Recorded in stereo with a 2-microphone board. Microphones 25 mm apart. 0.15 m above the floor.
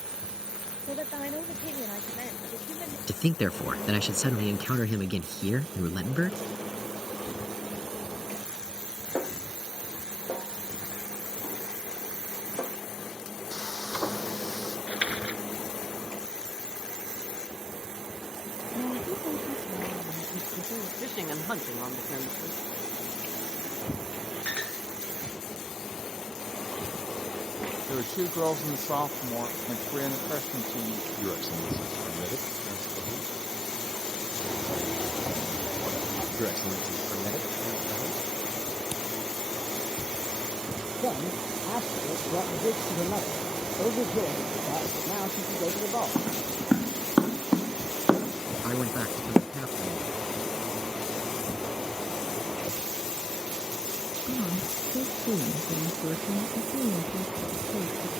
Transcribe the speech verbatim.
To think, therefore, that I should suddenly encounter him again here in Roulettenberg? Fishing and hunting on the premises. There were two girls in the sophomore and three in the freshman team. Your Excellency, permitted, I suppose. Your Excellency, permitted, I suppose. Then, Astrid brought the goods to her mother, overjoyed that now she could go to the ball. I went back to put the captain on. God, so soon, fortunately, I feel like I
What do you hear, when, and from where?
0.9 s a woman speaking: 30° right (ahead or behind)
3.1 s a man speaking: 10° right (ahead or behind)
9.2 s a snare drum: 40° right (ahead or behind)
13.5 s frying: 15° left (ahead or behind)
14.9 s a splash: 55° right (ahead or behind)
18.8 s a woman speaking: 5° left (ahead or behind)
21.0 s a woman speaking: 35° left (ahead or behind)
24.4 s a clink: 50° left (ahead or behind)
27.9 s a woman speaking: 5° left (ahead or behind)
31.2 s a man speaking: 40° left (ahead or behind)
34.4 s footsteps: 35° left (ahead or behind); by 36.3 s 55° left (ahead or behind)
36.4 s a man speaking: 40° left (ahead or behind)
38.9 s a camera shutter: 5° left (ahead or behind)
41.0 s a man speaking: 50° right (ahead or behind)
46.1 s footsteps: 25° right (ahead or behind); by 49.5 s centre (ahead or behind)
48.6 s a man speaking: 30° right (ahead or behind)
54.3 s a woman speaking: 45° right (ahead or behind)